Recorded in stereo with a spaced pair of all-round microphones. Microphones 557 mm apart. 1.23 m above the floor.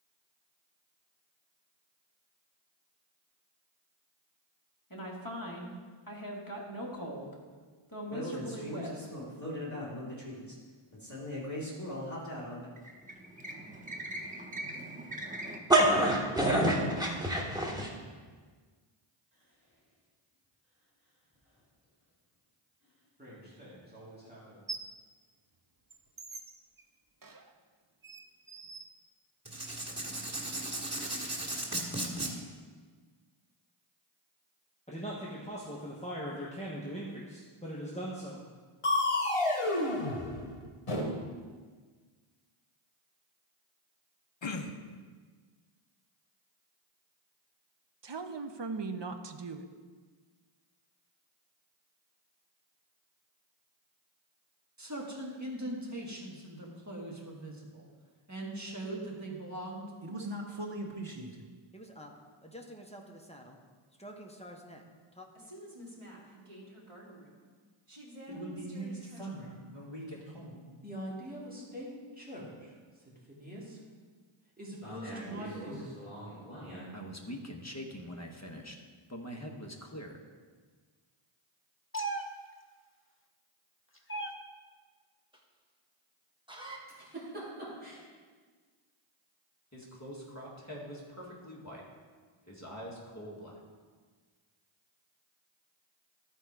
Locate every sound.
4.9 s a woman speaking: 35° left (ahead or behind), 1.6 m
8.1 s a man speaking: 30° left (ahead or behind), 3 m
12.8 s a squeak: 15° right (ahead or behind), 0.7 m
15.7 s a dog barking: 5° right (ahead or behind), 1.0 m
19.3 s whispering: 25° left (ahead or behind), 4 m
23.2 s a man speaking: 15° right (ahead or behind), 2 m
24.7 s a squeak: 40° right (ahead or behind), 0.6 m
29.4 s writing: 25° right (ahead or behind), 1.5 m
34.9 s a man speaking: 10° left (ahead or behind), 1.1 m
38.8 s crushing: 65° left (ahead or behind), 1.1 m
44.4 s throat clearing: 55° left (ahead or behind), 0.6 m
48.0 s a woman speaking: 50° right (ahead or behind), 0.6 m
54.8 s a man speaking: 30° right (ahead or behind), 1.5 m
60.0 s a man speaking: 50° right (ahead or behind), 1.0 m
61.7 s a man speaking: 10° left (ahead or behind), 0.9 m
65.3 s a woman speaking: 65° right (ahead or behind), 2.5 m
68.3 s a man speaking: 50° right (ahead or behind), 2.5 m
70.8 s a woman speaking: 15° right (ahead or behind), 2 m
74.8 s a man speaking: 20° left (ahead or behind), 3.5 m
76.9 s a man speaking: 30° left (ahead or behind), 1.0 m
81.9 s a cat meowing: 25° left (ahead or behind), 0.6 m
85.3 s a cough: 10° right (ahead or behind), 1.4 m
86.9 s a giggle: 15° right (ahead or behind), 3 m
89.7 s a man speaking: 30° left (ahead or behind), 2 m